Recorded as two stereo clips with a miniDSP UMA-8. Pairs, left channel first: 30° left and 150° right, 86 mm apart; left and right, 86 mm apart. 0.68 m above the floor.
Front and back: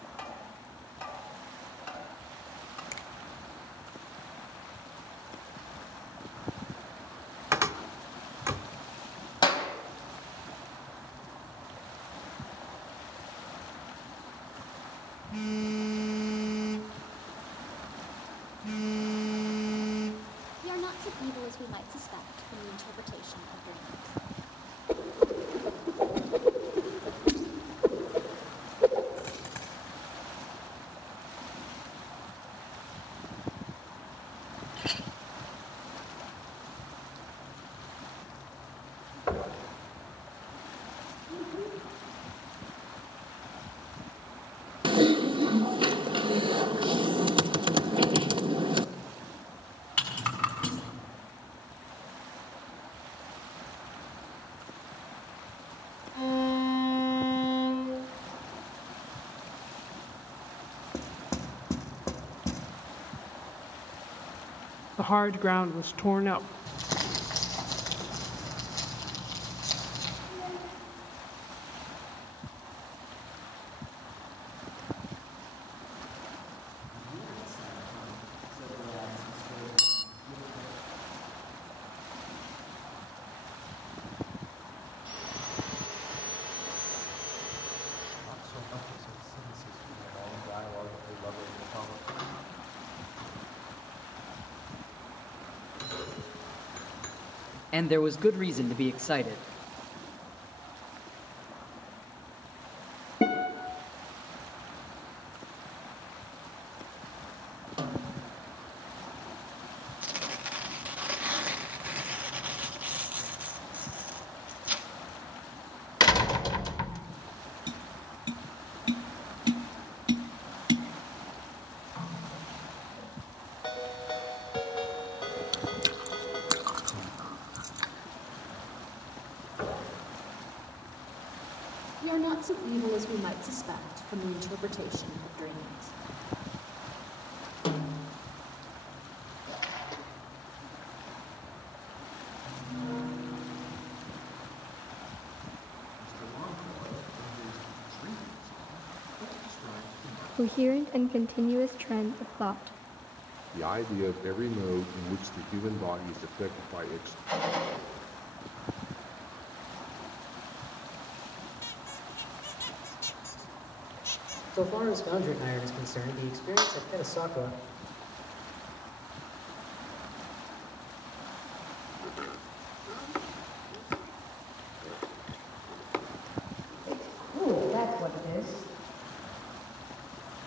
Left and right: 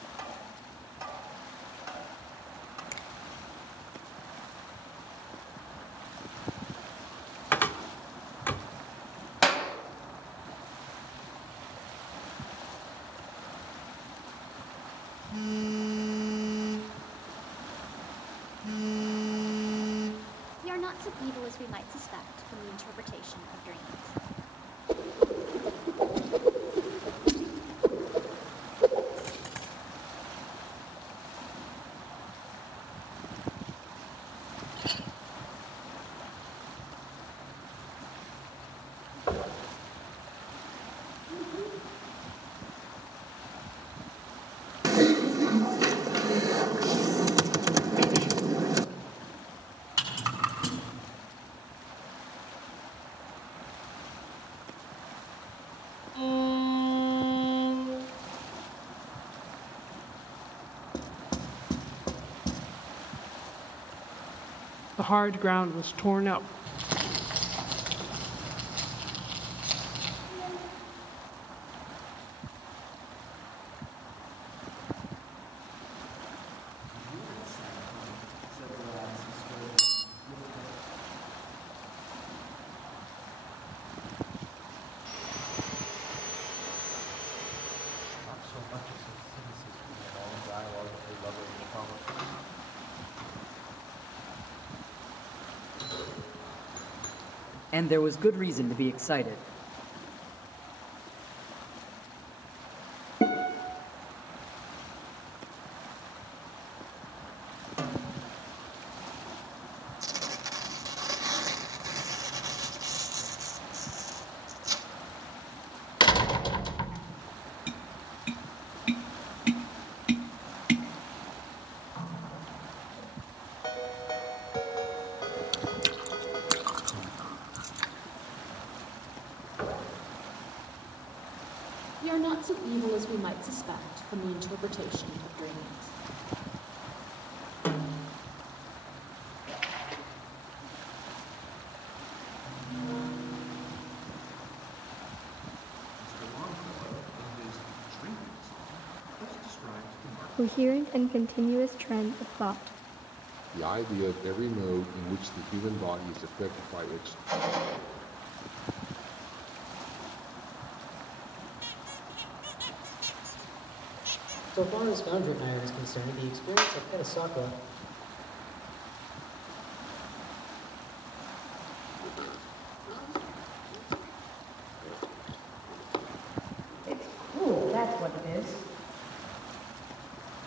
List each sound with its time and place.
0.2 s tapping: 35° right, 6 m
2.9 s a finger snap: 60° left, 0.9 m
7.5 s a cupboard door: 155° left, 0.7 m
9.4 s a clap: straight ahead, 3 m
15.3 s a phone buzzing: 55° right, 1.9 m
20.6 s a woman speaking: 15° left, 1.3 m
24.9 s a whoosh: 80° right, 2 m
29.2 s a dropped coin: 30° right, 9.5 m
34.8 s a clink: 65° right, 0.9 m
39.3 s knocking: 65° left, 2.5 m
41.3 s a child speaking: 25° right, 4 m
44.8 s typing on a keyboard: 135° right, 0.7 m
50.0 s a rattle: 40° right, 5 m
56.1 s a violin: 75° left, 5.5 m
60.9 s knocking: 75° left, 1.3 m
65.0 s a woman speaking: 45° left, 0.5 m
66.7 s crumpling: 15° right, 4.5 m
70.3 s a child speaking: 25° left, 7 m
76.9 s a man speaking: 30° right, 6 m
79.8 s a bell: 165° left, 1.0 m
85.0 s sawing: 15° left, 9.5 m
88.3 s a man speaking: 10° right, 4.5 m
92.1 s a cupboard door: straight ahead, 8.5 m
95.7 s a bell: 90° left, 2 m
97.7 s a man speaking: 95° left, 0.7 m
103.2 s a guitar: 50° left, 3.5 m
107.8 s a snare drum: 145° right, 0.8 m
110.0 s tearing paper: 85° right, 0.8 m
116.0 s a door slam: 65° left, 1.6 m
117.7 s tapping: 160° right, 0.8 m
122.0 s a running tap: 70° left, 1.9 m
123.6 s a ringtone: 45° left, 3.5 m
125.5 s chewing: 120° right, 0.9 m
126.9 s breathing: 40° right, 1.8 m
129.6 s knocking: straight ahead, 7.5 m
132.0 s a woman speaking: 105° right, 2.5 m
137.7 s a snare drum: 25° left, 1.1 m
139.5 s a splash: 10° right, 3.5 m
142.4 s a piano: 70° left, 5.5 m
146.0 s a man speaking: straight ahead, 7 m
150.4 s a woman speaking: 115° right, 0.5 m
153.5 s a man speaking: 90° right, 1.3 m
157.3 s a gunshot: 40° right, 3.5 m
161.6 s a squeak: 30° right, 0.7 m
164.5 s a man speaking: 80° left, 2.5 m
166.6 s a clap: 155° right, 0.8 m
172.0 s chopping: 100° left, 1.3 m
176.9 s a woman speaking: straight ahead, 4 m